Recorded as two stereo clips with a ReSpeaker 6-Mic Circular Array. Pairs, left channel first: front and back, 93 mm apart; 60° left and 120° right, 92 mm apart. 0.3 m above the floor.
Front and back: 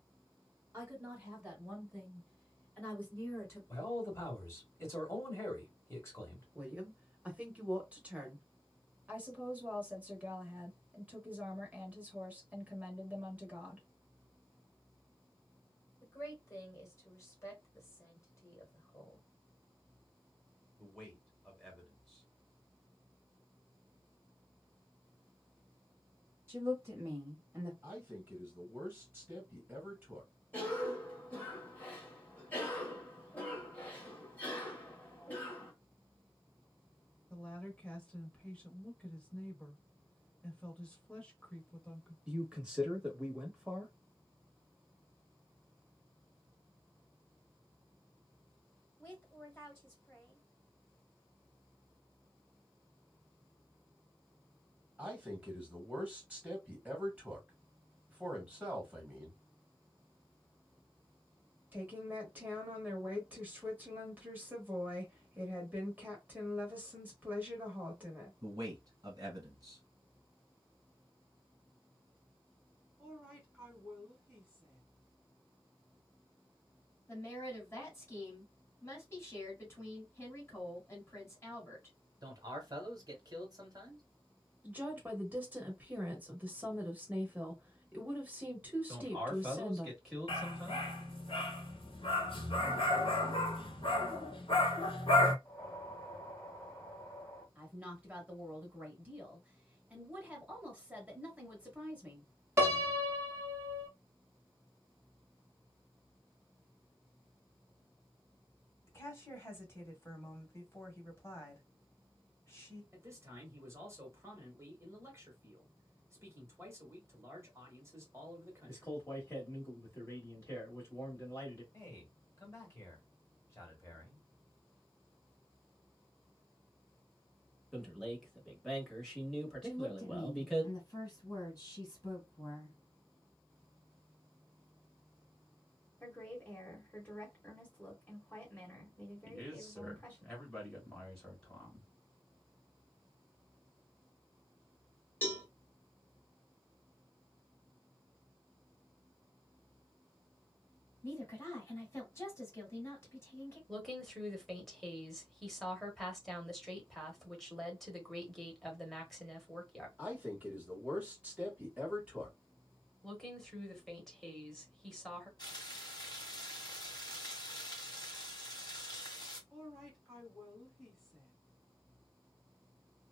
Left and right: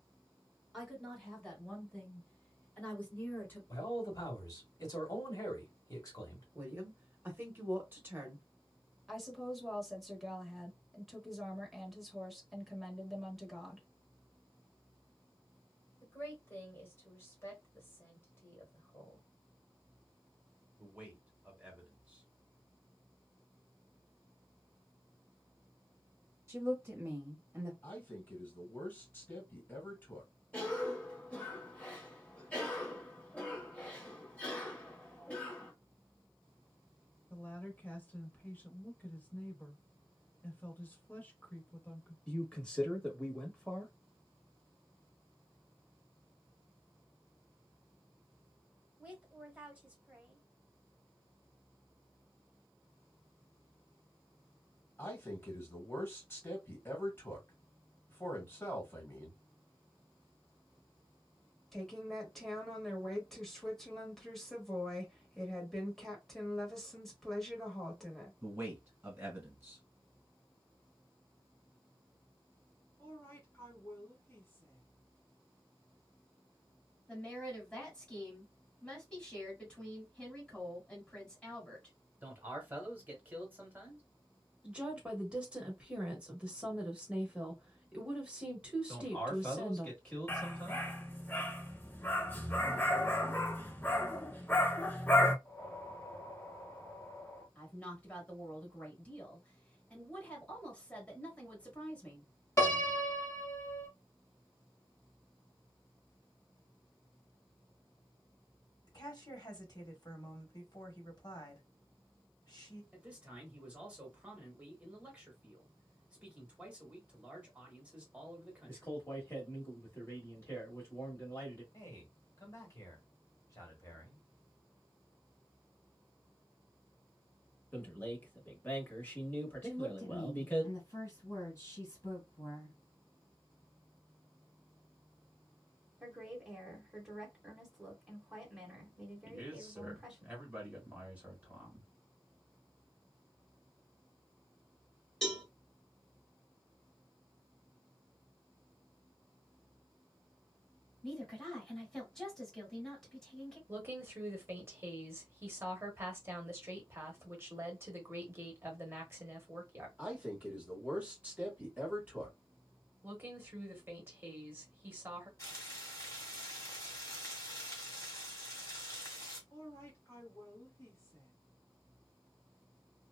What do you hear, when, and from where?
0.7 s a woman speaking: 145° left, 1.5 m; by 3.6 s 15° left, 1.5 m
3.7 s a man speaking: 40° left, 1.2 m
6.5 s a woman speaking: 130° right, 0.9 m
9.1 s a woman speaking: 155° left, 0.9 m
16.0 s a woman speaking: 25° left, 1.5 m
20.8 s a man speaking: 80° right, 1.2 m
26.5 s a woman speaking: 150° right, 1.1 m
27.8 s a man speaking: 120° left, 1.7 m
30.5 s a cough: 15° left, 1.0 m
37.3 s a woman speaking: 55° left, 0.8 m
42.3 s a man speaking: 120° left, 1.1 m
49.0 s a woman speaking: 60° right, 1.4 m
55.0 s a man speaking: 115° left, 1.7 m
61.7 s a woman speaking: 140° left, 1.1 m
68.4 s a man speaking: 175° right, 1.7 m
73.0 s a woman speaking: 105° left, 1.8 m
77.1 s a woman speaking: 10° right, 1.6 m
82.2 s a man speaking: straight behind, 1.3 m
84.6 s a woman speaking: 170° right, 1.0 m
88.9 s a man speaking: 105° left, 1.4 m
90.3 s a dog barking: 10° right, 0.8 m
95.5 s a whoosh: 60° left, 1.4 m
97.5 s a woman speaking: 120° left, 1.2 m
102.6 s a piano: 115° left, 0.9 m
108.9 s a woman speaking: 50° left, 1.3 m
112.9 s a man speaking: 175° left, 1.4 m
118.7 s a man speaking: 25° left, 1.1 m
121.7 s a man speaking: 35° left, 1.3 m
127.7 s a man speaking: 85° left, 1.1 m
129.6 s a woman speaking: 30° left, 1.7 m
136.0 s a woman speaking: 50° right, 1.1 m
139.2 s a man speaking: 75° right, 1.6 m
145.2 s a cowbell: 15° right, 0.9 m
151.0 s a woman speaking: 20° right, 1.5 m
153.7 s a woman speaking: 85° right, 1.0 m
160.0 s a man speaking: 150° right, 1.6 m
163.0 s a woman speaking: 80° right, 1.1 m
165.4 s frying: 15° left, 1.3 m
169.5 s a woman speaking: 90° left, 1.7 m